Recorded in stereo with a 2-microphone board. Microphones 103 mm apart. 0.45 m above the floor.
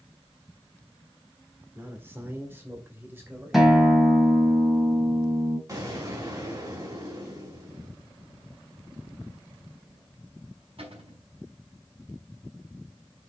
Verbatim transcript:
Not a science smoke he discovered.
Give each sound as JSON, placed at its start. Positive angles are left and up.
{"t": 1.8, "sound": "a man speaking", "side_deg": -20, "distance_m": 1.5}
{"t": 3.5, "sound": "a guitar", "side_deg": 0, "distance_m": 1.9}
{"t": 5.7, "sound": "an explosion", "side_deg": -35, "distance_m": 3.5}
{"t": 10.8, "sound": "a cupboard door", "side_deg": -70, "distance_m": 3.5}